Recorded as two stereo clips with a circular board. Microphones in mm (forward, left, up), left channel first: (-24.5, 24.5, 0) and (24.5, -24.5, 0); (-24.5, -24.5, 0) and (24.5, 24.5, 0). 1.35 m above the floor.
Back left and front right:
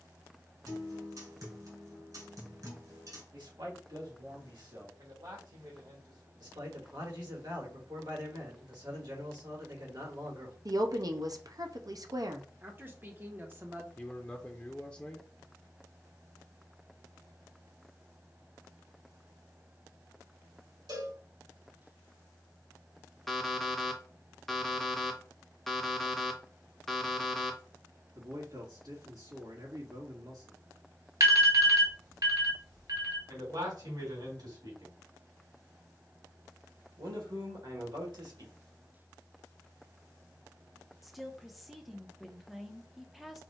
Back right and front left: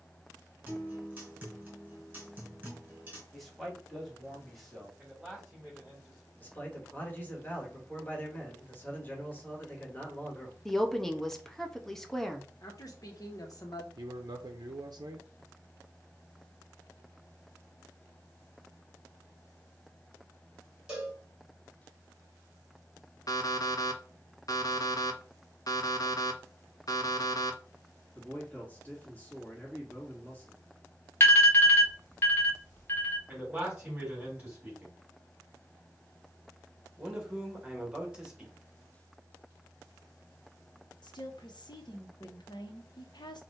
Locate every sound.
0.7 s a guitar: 20° right, 2.5 m
3.3 s a man speaking: 45° right, 2 m
5.0 s a man speaking: 40° right, 2.5 m
6.4 s a man speaking: 70° right, 2 m
10.7 s a woman speaking: 50° right, 0.7 m
12.6 s a woman speaking: 105° right, 1.2 m
14.0 s a man speaking: 60° left, 0.6 m
20.9 s a cowbell: 35° right, 2.5 m
23.3 s an alarm clock: 140° right, 0.8 m
28.1 s a man speaking: 65° right, 3 m
31.2 s an alarm: 80° right, 1.6 m
33.3 s a man speaking: 35° right, 3 m
37.0 s a man speaking: 35° right, 1.9 m
41.0 s a woman speaking: 135° right, 1.0 m